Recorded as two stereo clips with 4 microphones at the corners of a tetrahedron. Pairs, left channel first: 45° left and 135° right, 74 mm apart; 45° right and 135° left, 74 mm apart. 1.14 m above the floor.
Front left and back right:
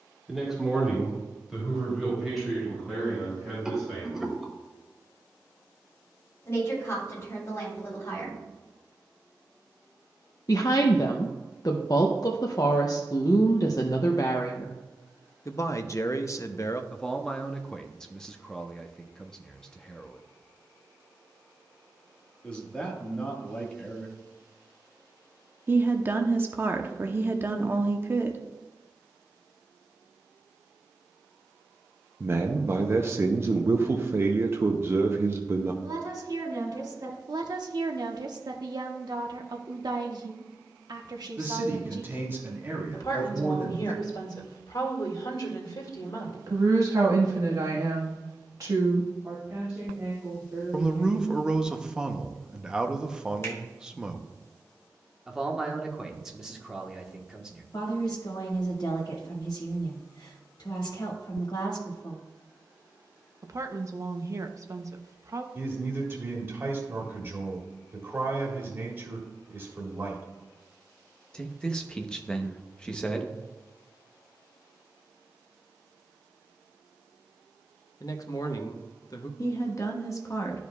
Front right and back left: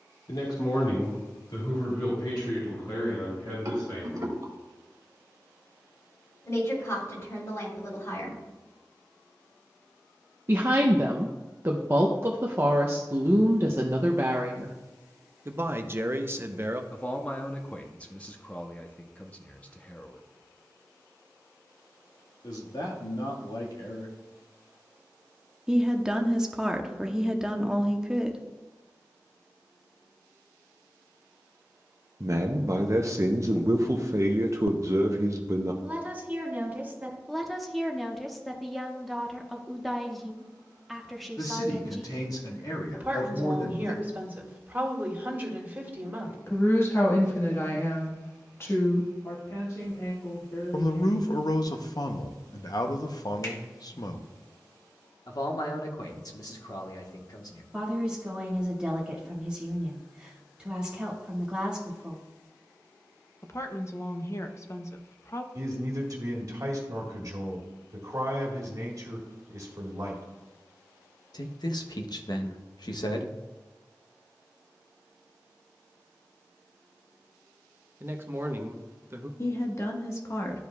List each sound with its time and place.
0.3 s a man speaking: 50° right, 1.3 m; by 4.3 s 40° right, 5.5 m
3.6 s a rattle: 145° left, 1.2 m
6.5 s a woman speaking: 5° right, 3.5 m
10.5 s a woman speaking: 80° left, 0.6 m
15.4 s a man speaking: 85° left, 0.6 m
16.9 s a man speaking: 20° right, 0.6 m
22.4 s a man speaking: 30° right, 1.7 m
25.7 s a woman speaking: 155° right, 0.7 m
32.2 s a man speaking: 175° left, 0.6 m
35.8 s a woman speaking: 155° right, 2.5 m
37.3 s a woman speaking: 135° right, 1.0 m
41.4 s a man speaking: 75° right, 1.8 m
42.9 s a woman speaking: 75° left, 1.8 m
46.5 s a woman speaking: 100° right, 1.5 m
49.2 s a woman speaking: 60° right, 2.5 m
50.7 s a man speaking: 55° right, 0.7 m
53.4 s a finger snap: 5° right, 1.7 m
55.3 s a man speaking: 50° right, 1.1 m
57.7 s a woman speaking: 55° left, 1.9 m
63.4 s a woman speaking: 90° right, 0.7 m
65.5 s a man speaking: 170° left, 1.5 m
71.3 s a man speaking: 30° right, 0.9 m
78.0 s a man speaking: 80° left, 0.8 m
79.4 s a woman speaking: straight ahead, 1.3 m